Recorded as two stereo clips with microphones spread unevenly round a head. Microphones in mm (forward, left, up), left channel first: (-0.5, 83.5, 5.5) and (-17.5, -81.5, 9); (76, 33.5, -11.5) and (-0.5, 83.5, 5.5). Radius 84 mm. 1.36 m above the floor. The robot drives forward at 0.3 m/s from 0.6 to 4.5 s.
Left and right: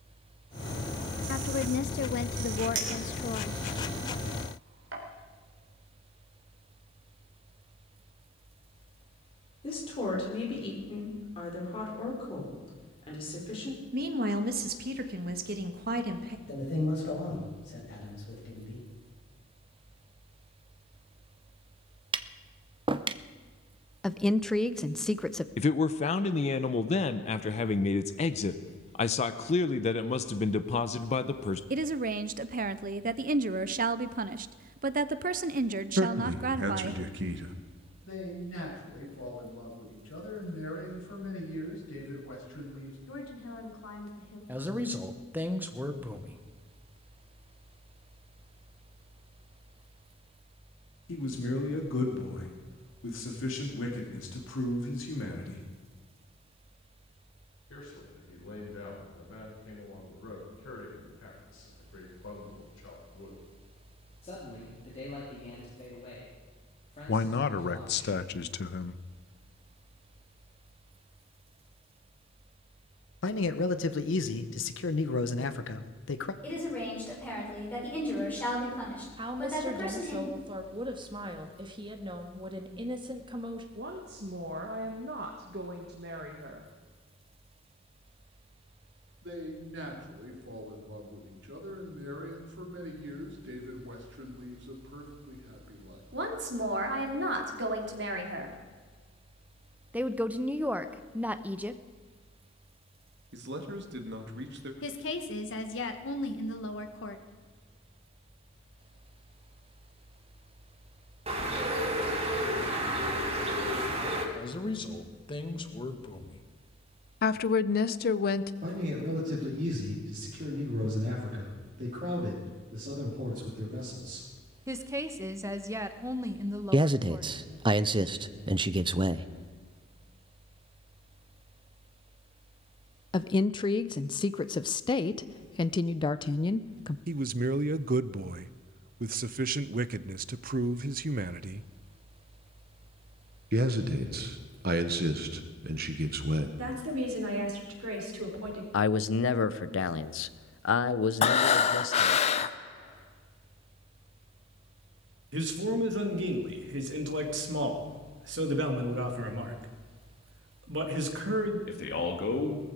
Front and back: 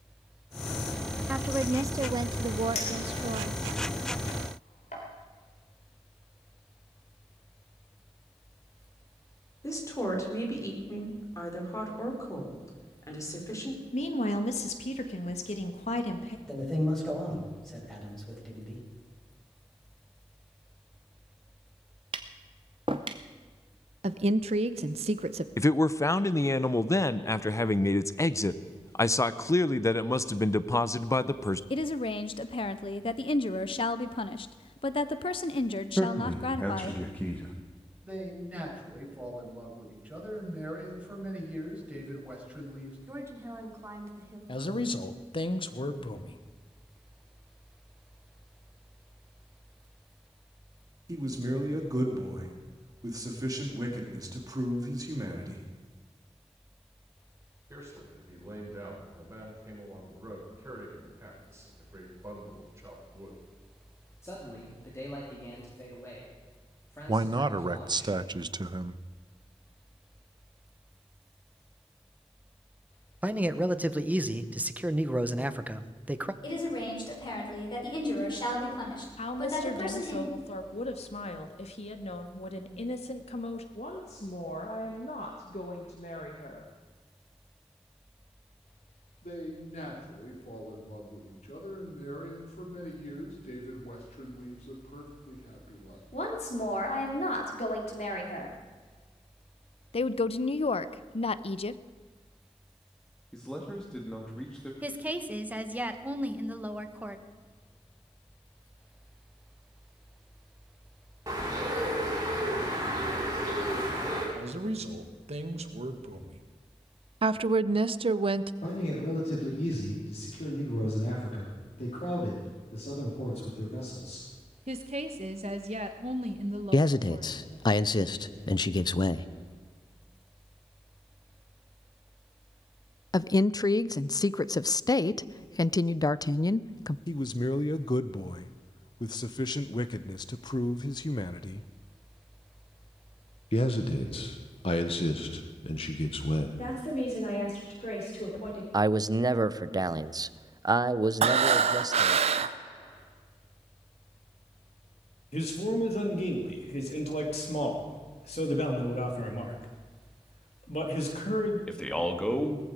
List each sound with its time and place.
1.3 s a woman speaking: 65° left, 0.5 m; by 3.6 s 140° left, 0.7 m
2.8 s a clink: 65° right, 3.5 m; by 5.0 s 75° right, 3.5 m
9.6 s a woman speaking: 25° left, 5 m
13.9 s a woman speaking: 55° right, 1.6 m
16.5 s a man speaking: 50° left, 9 m
22.1 s tapping: 160° right, 0.6 m
24.0 s a woman speaking: 170° left, 0.7 m
25.6 s a man speaking: 30° left, 0.6 m
31.7 s a woman speaking: 55° right, 0.6 m
36.0 s a man speaking: 115° right, 1.6 m
38.0 s a man speaking: 70° left, 7.5 m
43.1 s a woman speaking: 85° left, 3.5 m
44.5 s a man speaking: 15° right, 1.3 m
51.1 s a man speaking: 95° left, 2.5 m
57.7 s a man speaking: 85° left, 6.5 m
64.2 s a man speaking: 25° left, 3.5 m
67.1 s a man speaking: 110° left, 0.8 m
73.2 s a man speaking: 70° left, 1.2 m
76.4 s a woman speaking: 5° left, 6 m
79.2 s a woman speaking: 30° right, 1.7 m
83.7 s a woman speaking: 60° right, 1.6 m
89.2 s a man speaking: 70° right, 3.5 m
96.1 s a woman speaking: 65° right, 3 m
99.9 s a woman speaking: 15° right, 0.7 m
103.3 s a man speaking: 120° right, 2 m
104.8 s a woman speaking: 70° left, 1.8 m
111.3 s a bird: 150° right, 3 m
114.3 s a man speaking: 145° left, 1.8 m
117.2 s a woman speaking: 120° left, 0.7 m
118.6 s a man speaking: 50° right, 3.5 m
124.7 s a woman speaking: 170° right, 1.1 m
126.7 s a man speaking: 35° right, 0.6 m
133.1 s a woman speaking: 20° left, 0.6 m
137.1 s a man speaking: 65° right, 0.6 m
143.5 s a man speaking: 60° right, 1.2 m
146.6 s a woman speaking: 85° right, 4.5 m
148.7 s a man speaking: 95° left, 0.7 m
151.2 s breathing: 140° left, 0.6 m
155.3 s a man speaking: 70° right, 2.5 m
161.7 s a man speaking: 50° left, 2 m